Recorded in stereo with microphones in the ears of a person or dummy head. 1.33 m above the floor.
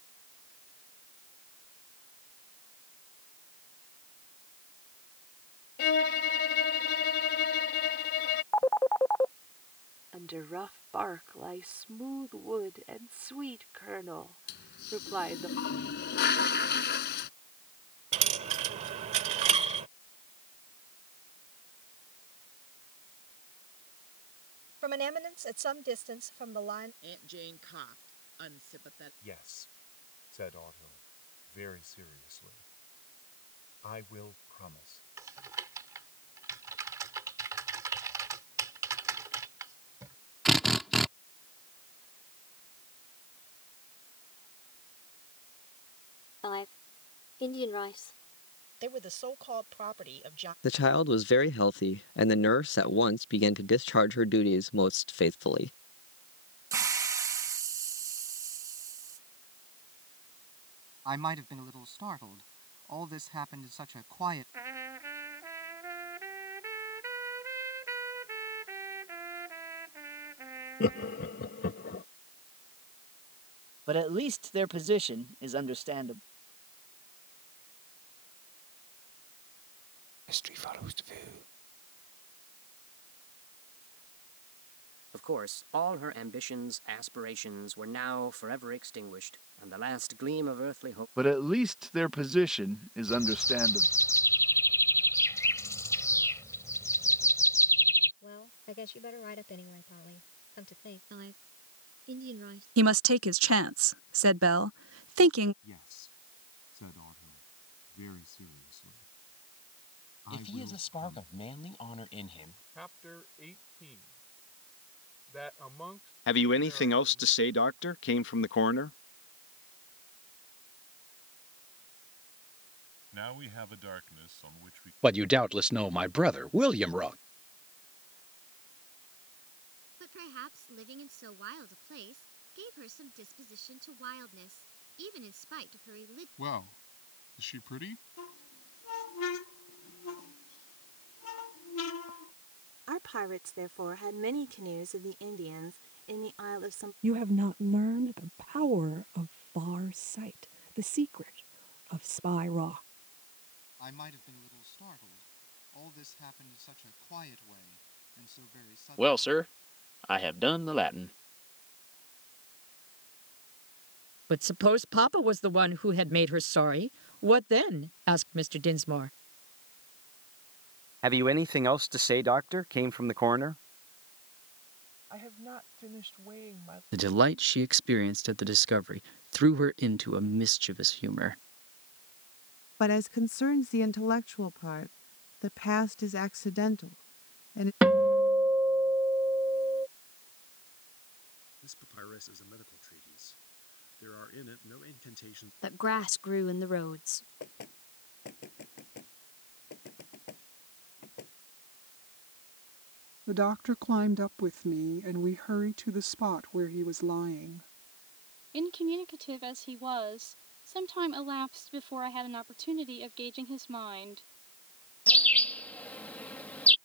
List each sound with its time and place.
5.8 s a violin: 45° left (ahead or behind)
8.5 s a phone ringing: 10° left (ahead or behind)
10.1 s a woman speaking: 10° right (ahead or behind)
14.5 s a toilet flushing: 55° left (ahead or behind)
18.1 s a dropped coin: 40° right (ahead or behind)
24.8 s a woman speaking: 60° right (ahead or behind)
27.0 s a woman speaking: 65° right (ahead or behind)
29.2 s a man speaking: 45° left (ahead or behind)
35.2 s typing on a keyboard: 20° right (ahead or behind)
40.5 s a drill: 5° right (ahead or behind)
46.4 s a woman speaking: 25° left (ahead or behind)
48.8 s a woman speaking: 45° right (ahead or behind)
50.6 s a man speaking: 65° left (ahead or behind)
56.7 s a hiss: 25° right (ahead or behind)
61.0 s a man speaking: 25° right (ahead or behind)
64.5 s a trumpet: 20° right (ahead or behind)
70.8 s laughter: 50° left (ahead or behind)
73.9 s a man speaking: 35° right (ahead or behind)
80.3 s whispering: 60° right (ahead or behind)
85.1 s a man speaking: 75° right (ahead or behind)
91.2 s a man speaking: 5° right (ahead or behind)
93.1 s a bird: 10° left (ahead or behind)
98.2 s a woman speaking: 50° left (ahead or behind)
101.1 s a woman speaking: 55° right (ahead or behind)
102.8 s a woman speaking: 90° right
105.6 s a man speaking: 85° left
110.3 s a woman speaking: 25° left (ahead or behind)
112.8 s a man speaking: 5° right (ahead or behind)
116.3 s a man speaking: 65° left (ahead or behind)
123.1 s a man speaking: 85° right
125.0 s a man speaking: 5° right (ahead or behind)
130.0 s a woman speaking: 70° right (ahead or behind)
136.4 s a man speaking: 65° left (ahead or behind)
138.2 s a squeak: 70° left (ahead or behind)
142.9 s a woman speaking: 80° right
147.0 s a woman speaking: 40° right (ahead or behind)
153.8 s a man speaking: 45° left (ahead or behind)
159.0 s a man speaking: 5° right (ahead or behind)
164.3 s a woman speaking: 70° right (ahead or behind)
171.0 s a man speaking: 25° right (ahead or behind)
175.1 s a woman speaking: 25° right (ahead or behind)
176.9 s a man speaking: 70° right (ahead or behind)
182.8 s a woman speaking: 60° left (ahead or behind)
187.8 s a guitar: 10° right (ahead or behind)
191.6 s a man speaking: 85° left
195.6 s a woman speaking: 65° left (ahead or behind)
197.4 s knocking: 50° left (ahead or behind)
203.3 s a woman speaking: 80° right
208.5 s a woman speaking: 35° right (ahead or behind)
215.1 s a bird: 5° left (ahead or behind)